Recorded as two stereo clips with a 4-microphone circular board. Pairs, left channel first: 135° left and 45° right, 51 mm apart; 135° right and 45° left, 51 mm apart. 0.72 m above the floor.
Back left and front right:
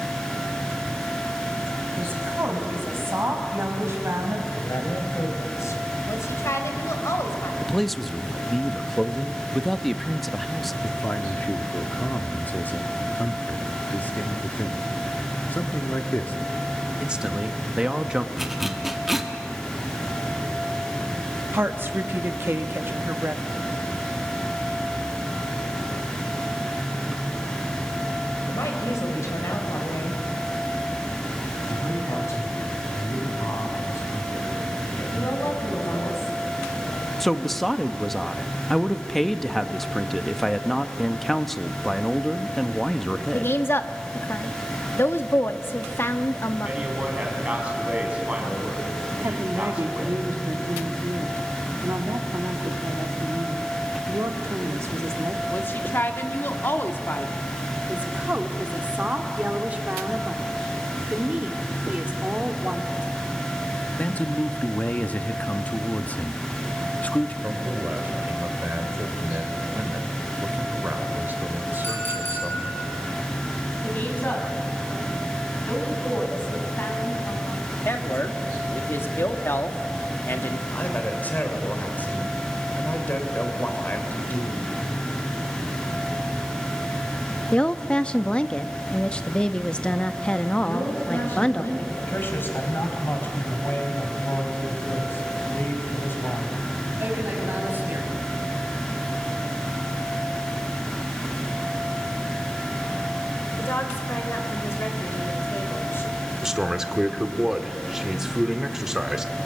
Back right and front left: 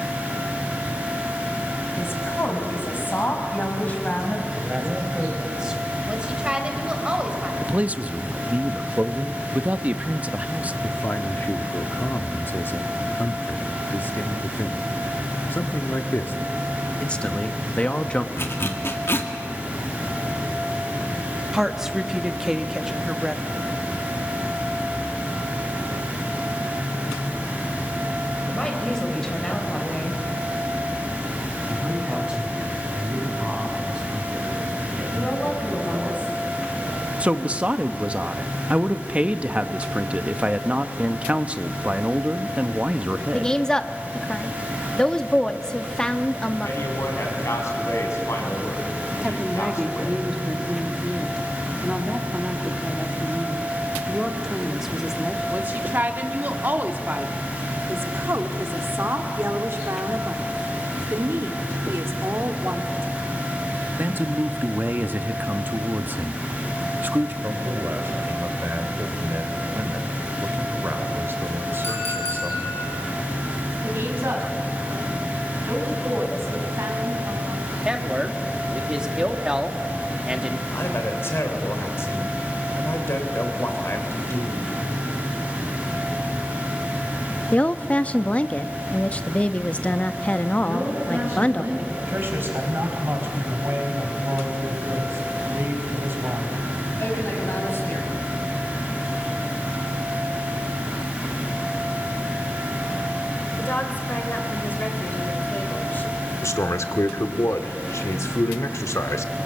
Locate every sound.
2.0 s a woman speaking: 90° right, 4 m; by 4.4 s 70° right, 3.5 m
4.5 s a man speaking: 120° left, 3 m
6.1 s a woman speaking: 115° left, 3 m
7.6 s a man speaking: 55° left, 0.5 m
10.8 s a man speaking: 175° right, 1.3 m
17.0 s a man speaking: 100° right, 1.0 m
18.4 s a zipper: 130° right, 1.8 m
21.5 s a woman speaking: 35° right, 1.0 m
28.5 s a woman speaking: 145° left, 4.5 m
31.7 s a man speaking: 115° left, 6.5 m
35.1 s a woman speaking: 165° left, 4 m
37.2 s a woman speaking: 60° left, 0.8 m
43.3 s a woman speaking: 155° left, 1.0 m
46.6 s a man speaking: 110° right, 5 m
49.2 s a woman speaking: 35° right, 1.4 m
55.5 s a woman speaking: 95° left, 1.4 m
57.9 s a woman speaking: 15° left, 1.9 m
64.0 s a man speaking: 85° left, 0.8 m
67.4 s a man speaking: 5° left, 3 m
71.8 s a clink: 175° right, 8 m
73.8 s a woman speaking: 85° left, 4.5 m
77.8 s a man speaking: 115° left, 1.5 m
80.7 s a man speaking: 170° right, 2.5 m
87.5 s a woman speaking: 175° right, 0.7 m
90.6 s a woman speaking: 100° left, 8 m
92.0 s a man speaking: 90° left, 3.5 m
97.0 s a man speaking: 95° right, 6 m
103.6 s a woman speaking: 175° left, 3 m
106.4 s a man speaking: 125° right, 1.4 m